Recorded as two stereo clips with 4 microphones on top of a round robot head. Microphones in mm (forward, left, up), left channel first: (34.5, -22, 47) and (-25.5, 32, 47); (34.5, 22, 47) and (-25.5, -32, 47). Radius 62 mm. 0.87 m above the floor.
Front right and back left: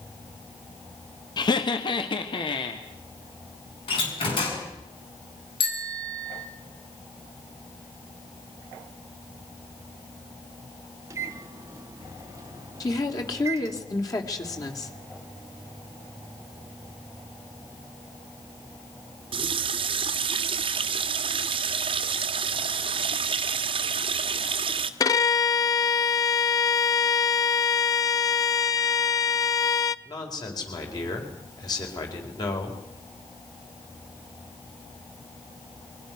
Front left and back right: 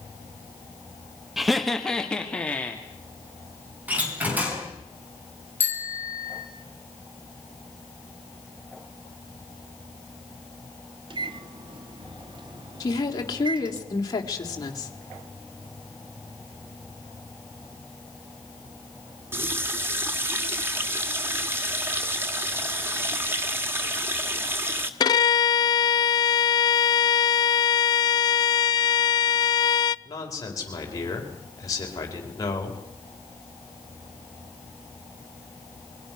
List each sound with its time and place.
1.4 s laughter: 50° right, 1.2 m; by 2.8 s 30° right, 2 m
3.9 s a door slam: 65° right, 7 m
5.6 s a bicycle bell: 20° right, 6 m
11.1 s a microwave: 165° right, 1.0 m
12.8 s a woman speaking: straight ahead, 3.5 m
19.3 s a running tap: 160° left, 1.4 m
25.0 s a violin: 5° left, 0.6 m
30.1 s a man speaking: 5° right, 4.5 m